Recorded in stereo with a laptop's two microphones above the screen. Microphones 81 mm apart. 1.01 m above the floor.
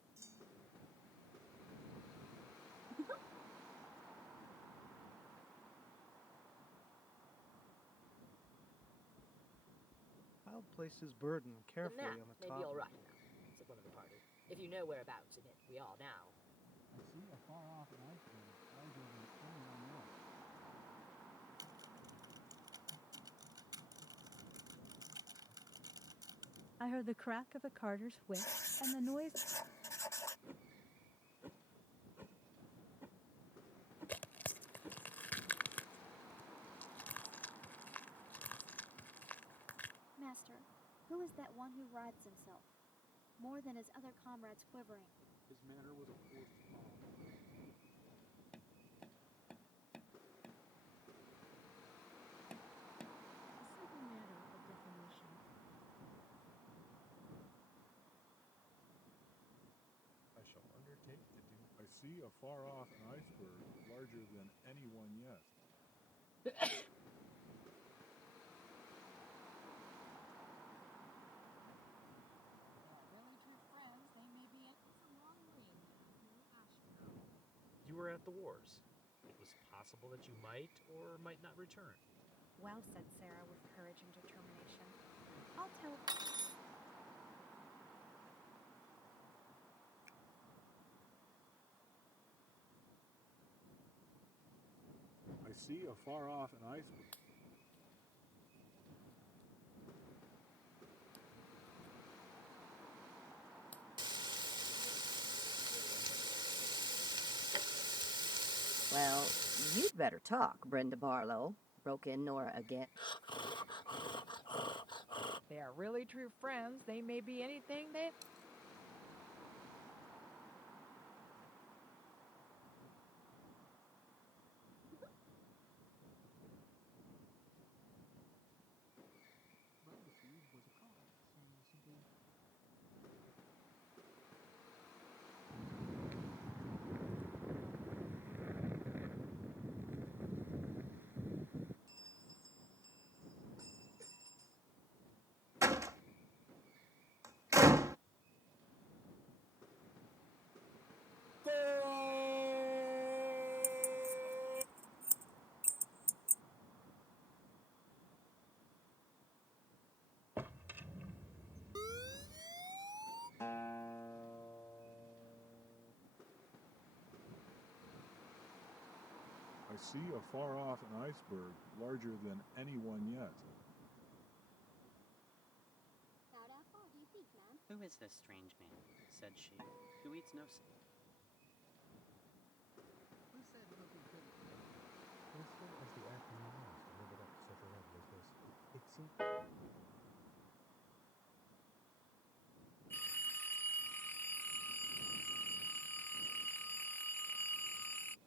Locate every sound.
0.2 s a clunk: 35° right (ahead or behind)
2.9 s a giggle: 35° right (ahead or behind)
8.4 s knocking: 35° right (ahead or behind)
10.5 s a man speaking: 20° left (ahead or behind)
11.8 s a man speaking: 20° right (ahead or behind)
16.9 s a man speaking: 40° right (ahead or behind)
21.6 s typing on a keyboard: 55° right (ahead or behind)
26.8 s a woman speaking: 10° right (ahead or behind)
28.3 s writing: 35° left (ahead or behind)
30.5 s a whoosh: 30° right (ahead or behind)
34.1 s tearing paper: 20° left (ahead or behind)
40.2 s a woman speaking: 20° right (ahead or behind)
45.5 s a man speaking: 65° right (ahead or behind)
48.5 s tapping: 10° left (ahead or behind)
53.6 s a woman speaking: 10° right (ahead or behind)
60.4 s a man speaking: 30° left (ahead or behind)
61.8 s a man speaking: 35° left (ahead or behind)
66.5 s a sneeze: 15° left (ahead or behind)
72.8 s a woman speaking: 80° right
74.8 s a woman speaking: 70° right (ahead or behind)
77.8 s a man speaking: 5° right (ahead or behind)
82.6 s a woman speaking: 20° right (ahead or behind)
86.1 s cutlery clinking: 60° right (ahead or behind)
90.0 s a finger snap: 35° right (ahead or behind)
95.4 s a man speaking: 40° right (ahead or behind)
97.1 s a pop: 20° left (ahead or behind)
104.0 s frying: 70° right (ahead or behind)
108.9 s a woman speaking: 35° right (ahead or behind)
113.0 s breathing: 75° left (ahead or behind)
115.5 s a woman speaking: 15° right (ahead or behind)
118.2 s a dropped coin: 50° right (ahead or behind)
124.8 s a giggle: 30° right (ahead or behind)
129.8 s a man speaking: 50° right (ahead or behind)
135.5 s snoring: 30° right (ahead or behind)
141.9 s a bell: 45° right (ahead or behind)
145.6 s a door slam: 40° right (ahead or behind)
151.4 s a shout: 30° right (ahead or behind)
153.6 s keys jangling: 30° right (ahead or behind)
160.4 s a drawer: 30° right (ahead or behind)
161.8 s a siren: 55° right (ahead or behind); by 163.3 s 60° right (ahead or behind)
163.4 s a guitar: 30° left (ahead or behind)
169.7 s a man speaking: 45° right (ahead or behind)
176.3 s a woman speaking: 75° right (ahead or behind)
177.7 s a man speaking: 15° right (ahead or behind)
179.6 s a guitar: 30° right (ahead or behind)
183.3 s a man speaking: 45° right (ahead or behind)
185.3 s a man speaking: 45° right (ahead or behind)
189.2 s a piano: 10° left (ahead or behind)
192.9 s a phone ringing: 25° left (ahead or behind)